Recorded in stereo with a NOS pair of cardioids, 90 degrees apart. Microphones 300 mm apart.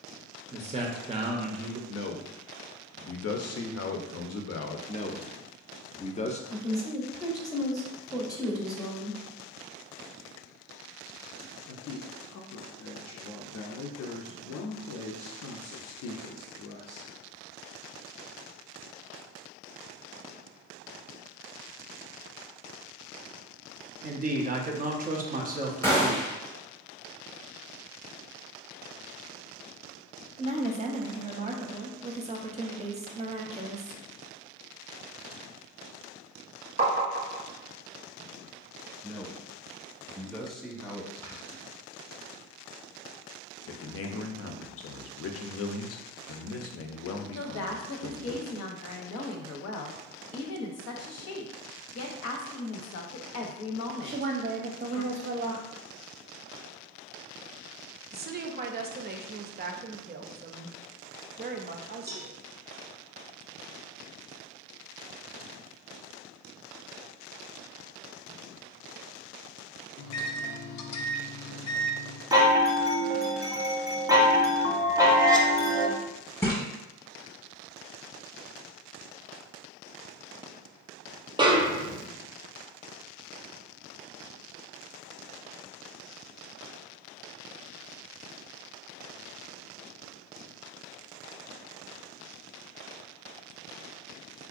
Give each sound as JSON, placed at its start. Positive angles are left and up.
{"t": 0.5, "sound": "a man speaking", "azimuth_deg": -20, "distance_m": 0.6}
{"t": 1.9, "sound": "a man speaking", "azimuth_deg": 50, "distance_m": 0.6}
{"t": 4.9, "sound": "a man speaking", "azimuth_deg": 25, "distance_m": 0.6}
{"t": 6.5, "sound": "a woman speaking", "azimuth_deg": 10, "distance_m": 0.9}
{"t": 11.7, "sound": "a man speaking", "azimuth_deg": 65, "distance_m": 0.6}
{"t": 24.0, "sound": "a man speaking", "azimuth_deg": -25, "distance_m": 0.8}
{"t": 25.8, "sound": "a gunshot", "azimuth_deg": 10, "distance_m": 1.0}
{"t": 30.4, "sound": "a woman speaking", "azimuth_deg": -20, "distance_m": 0.7}
{"t": 36.8, "sound": "tapping", "azimuth_deg": -25, "distance_m": 0.8}
{"t": 39.0, "sound": "a man speaking", "azimuth_deg": 0, "distance_m": 1.0}
{"t": 41.2, "sound": "snoring", "azimuth_deg": 10, "distance_m": 1.0}
{"t": 43.7, "sound": "a man speaking", "azimuth_deg": 50, "distance_m": 0.6}
{"t": 47.4, "sound": "a woman speaking", "azimuth_deg": 55, "distance_m": 0.8}
{"t": 54.0, "sound": "a woman speaking", "azimuth_deg": -35, "distance_m": 0.7}
{"t": 58.1, "sound": "a woman speaking", "azimuth_deg": -35, "distance_m": 0.5}
{"t": 62.1, "sound": "a cowbell", "azimuth_deg": -10, "distance_m": 0.9}
{"t": 70.0, "sound": "a microwave", "azimuth_deg": 60, "distance_m": 0.6}
{"t": 72.3, "sound": "a chime", "azimuth_deg": -10, "distance_m": 0.7}
{"t": 76.4, "sound": "a splash", "azimuth_deg": 10, "distance_m": 1.0}
{"t": 81.4, "sound": "a snare drum", "azimuth_deg": -15, "distance_m": 0.6}